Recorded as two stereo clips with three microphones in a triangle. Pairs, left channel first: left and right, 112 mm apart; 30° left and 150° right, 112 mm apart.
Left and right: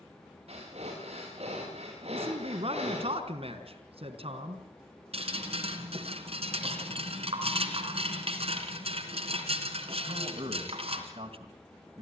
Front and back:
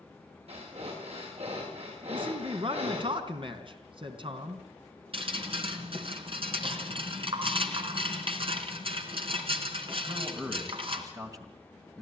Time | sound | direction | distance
0.5 | breathing | 120° right | 9 m
2.1 | a man speaking | 115° right | 3 m
5.1 | dripping | 115° right | 3 m
10.0 | a man speaking | 100° right | 2.5 m